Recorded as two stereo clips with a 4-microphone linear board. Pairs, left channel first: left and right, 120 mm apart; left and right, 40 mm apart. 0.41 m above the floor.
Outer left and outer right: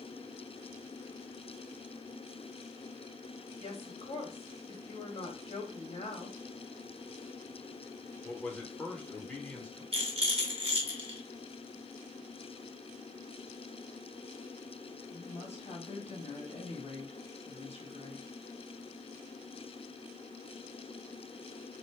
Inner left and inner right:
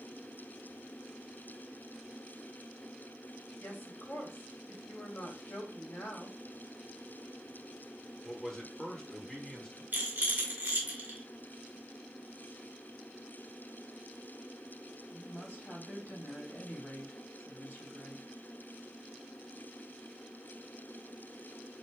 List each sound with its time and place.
3.6 s a woman speaking: 65° left (ahead or behind), 1.9 m
8.2 s a man speaking: 15° left (ahead or behind), 1.0 m
9.9 s a rattle: 50° right (ahead or behind), 1.0 m
15.1 s a woman speaking: 60° left (ahead or behind), 1.9 m